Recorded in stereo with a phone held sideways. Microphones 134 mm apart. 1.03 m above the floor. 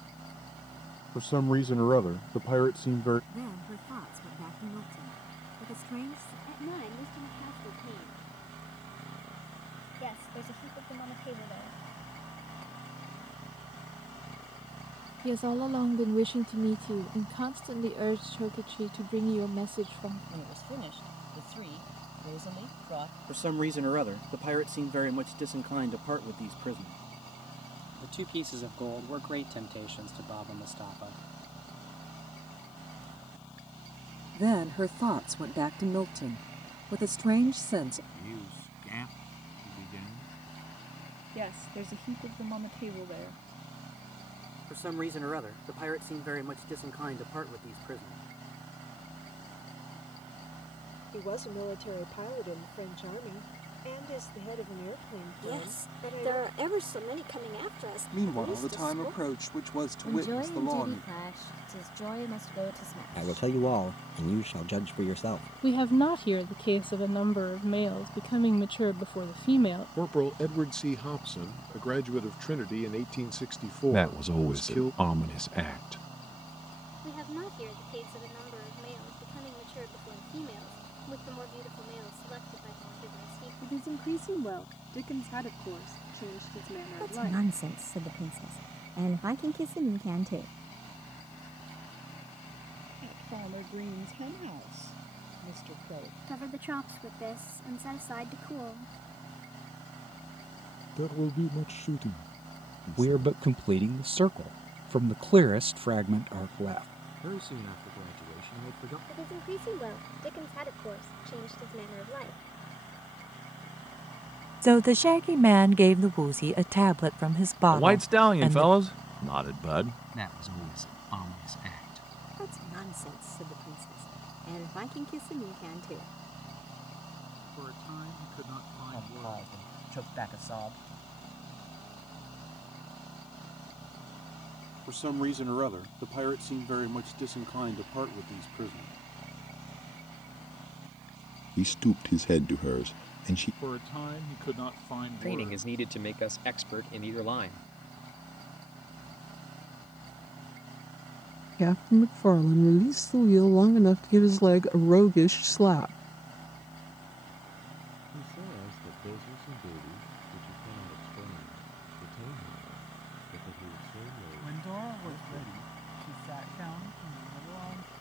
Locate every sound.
1.1 s a man speaking: 35° left (ahead or behind)
3.3 s a woman speaking: 15° right (ahead or behind)
6.5 s a woman speaking: 85° left
10.0 s a woman speaking: 65° left (ahead or behind)
15.2 s a woman speaking: 40° right (ahead or behind)
20.3 s a woman speaking: 50° right (ahead or behind)
23.3 s a man speaking: 65° right (ahead or behind)
28.0 s a man speaking: 40° right (ahead or behind)
34.4 s a woman speaking: 30° right (ahead or behind)
38.1 s a man speaking: 15° left (ahead or behind)
41.4 s a woman speaking: 70° right (ahead or behind)
44.7 s a man speaking: 15° right (ahead or behind)
51.1 s a woman speaking: 55° left (ahead or behind)
55.4 s a woman speaking: 45° right (ahead or behind)
58.1 s a woman speaking: 30° left (ahead or behind)
60.0 s a woman speaking: 25° left (ahead or behind)
63.1 s a man speaking: 55° left (ahead or behind)
65.6 s a woman speaking: 40° left (ahead or behind)
70.0 s a man speaking: 5° left (ahead or behind)
73.9 s a man speaking: 5° left (ahead or behind)
77.0 s a woman speaking: centre (ahead or behind)
83.6 s a woman speaking: 25° left (ahead or behind)
87.0 s a woman speaking: 20° right (ahead or behind)
93.0 s a woman speaking: 55° right (ahead or behind)
96.3 s a woman speaking: 15° right (ahead or behind)
101.0 s a man speaking: 55° left (ahead or behind)
103.0 s a man speaking: 45° right (ahead or behind)
107.2 s a man speaking: 40° right (ahead or behind)
109.1 s a woman speaking: 5° left (ahead or behind)
114.6 s a woman speaking: 15° right (ahead or behind)
117.7 s a man speaking: 5° right (ahead or behind)
120.1 s a man speaking: 5° left (ahead or behind)
122.4 s a woman speaking: centre (ahead or behind)
127.6 s a man speaking: 30° right (ahead or behind)
128.9 s a man speaking: 20° left (ahead or behind)
134.9 s a man speaking: 50° right (ahead or behind)
141.6 s a man speaking: 70° left (ahead or behind)
143.6 s a man speaking: 40° left (ahead or behind)
145.2 s a man speaking: 70° left (ahead or behind)
151.6 s a woman speaking: 25° left (ahead or behind)
158.1 s a man speaking: 50° right (ahead or behind)
164.4 s a man speaking: 5° right (ahead or behind)